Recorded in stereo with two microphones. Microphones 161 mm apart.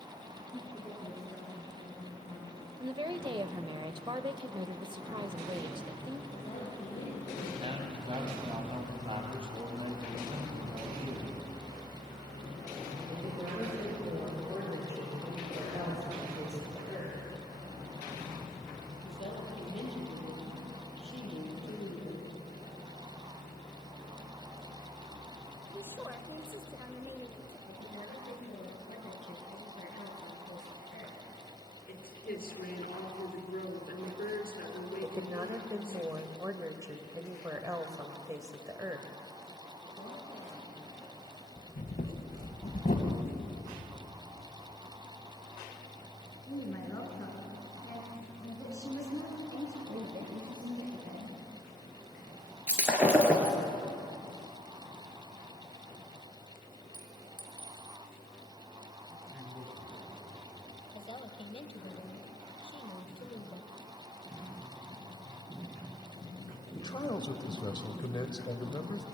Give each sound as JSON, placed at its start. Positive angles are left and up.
{"t": 0.3, "sound": "a woman speaking", "side_deg": 10, "distance_m": 4.0}
{"t": 2.8, "sound": "a woman speaking", "side_deg": -30, "distance_m": 1.0}
{"t": 6.3, "sound": "a woman speaking", "side_deg": 35, "distance_m": 7.5}
{"t": 7.6, "sound": "a man speaking", "side_deg": -35, "distance_m": 2.5}
{"t": 13.1, "sound": "a woman speaking", "side_deg": -20, "distance_m": 9.0}
{"t": 19.0, "sound": "a woman speaking", "side_deg": 40, "distance_m": 8.0}
{"t": 25.7, "sound": "a woman speaking", "side_deg": -15, "distance_m": 1.1}
{"t": 27.7, "sound": "a woman speaking", "side_deg": 50, "distance_m": 6.0}
{"t": 31.9, "sound": "a woman speaking", "side_deg": 75, "distance_m": 3.5}
{"t": 35.0, "sound": "a woman speaking", "side_deg": -20, "distance_m": 1.3}
{"t": 39.8, "sound": "a woman speaking", "side_deg": 25, "distance_m": 6.5}
{"t": 41.6, "sound": "breathing", "side_deg": 60, "distance_m": 1.9}
{"t": 46.5, "sound": "a woman speaking", "side_deg": 20, "distance_m": 4.5}
{"t": 49.8, "sound": "a woman speaking", "side_deg": -60, "distance_m": 4.5}
{"t": 52.7, "sound": "breaking glass", "side_deg": -10, "distance_m": 2.5}
{"t": 56.9, "sound": "a clink", "side_deg": -30, "distance_m": 3.5}
{"t": 59.1, "sound": "a man speaking", "side_deg": -5, "distance_m": 2.5}
{"t": 60.9, "sound": "a woman speaking", "side_deg": 35, "distance_m": 1.6}
{"t": 66.8, "sound": "a man speaking", "side_deg": 30, "distance_m": 1.4}